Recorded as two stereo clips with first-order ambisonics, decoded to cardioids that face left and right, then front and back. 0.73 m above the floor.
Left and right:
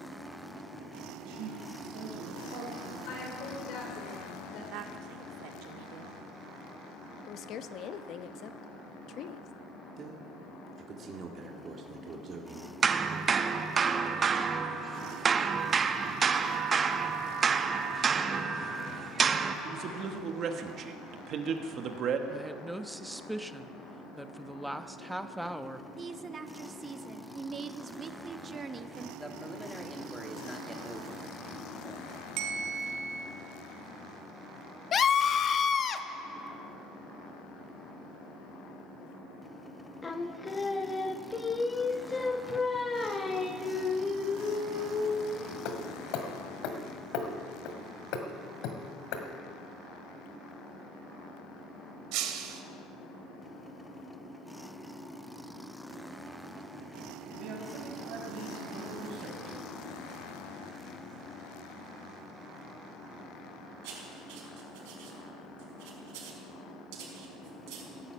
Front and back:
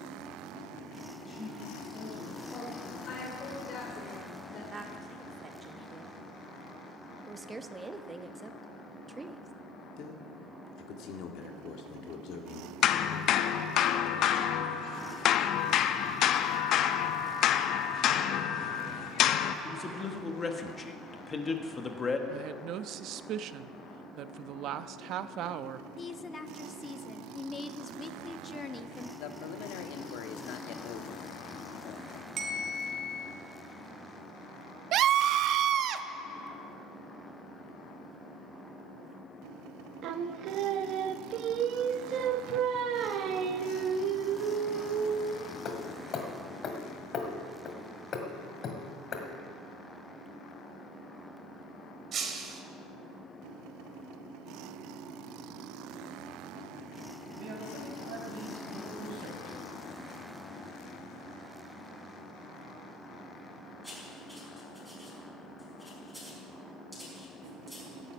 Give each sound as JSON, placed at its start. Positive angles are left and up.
{"t": 1.1, "sound": "a woman speaking", "azimuth_deg": -80, "distance_m": 3.5}
{"t": 3.1, "sound": "a woman speaking", "azimuth_deg": 55, "distance_m": 3.0}
{"t": 4.7, "sound": "a woman speaking", "azimuth_deg": -110, "distance_m": 1.4}
{"t": 7.3, "sound": "a woman speaking", "azimuth_deg": 105, "distance_m": 0.7}
{"t": 10.0, "sound": "a man speaking", "azimuth_deg": -35, "distance_m": 1.5}
{"t": 12.8, "sound": "hammering", "azimuth_deg": -30, "distance_m": 0.8}
{"t": 19.6, "sound": "a man speaking", "azimuth_deg": -65, "distance_m": 1.3}
{"t": 22.3, "sound": "a woman speaking", "azimuth_deg": -175, "distance_m": 0.6}
{"t": 26.0, "sound": "a woman speaking", "azimuth_deg": -55, "distance_m": 0.6}
{"t": 29.2, "sound": "a man speaking", "azimuth_deg": 0, "distance_m": 1.2}
{"t": 32.4, "sound": "a bell", "azimuth_deg": -120, "distance_m": 2.5}
{"t": 34.9, "sound": "a scream", "azimuth_deg": 145, "distance_m": 0.8}
{"t": 40.0, "sound": "singing", "azimuth_deg": 160, "distance_m": 0.7}
{"t": 45.6, "sound": "hammering", "azimuth_deg": 60, "distance_m": 1.7}
{"t": 52.1, "sound": "breaking glass", "azimuth_deg": -120, "distance_m": 1.7}
{"t": 57.4, "sound": "a man speaking", "azimuth_deg": -145, "distance_m": 4.0}
{"t": 63.8, "sound": "writing", "azimuth_deg": -90, "distance_m": 5.0}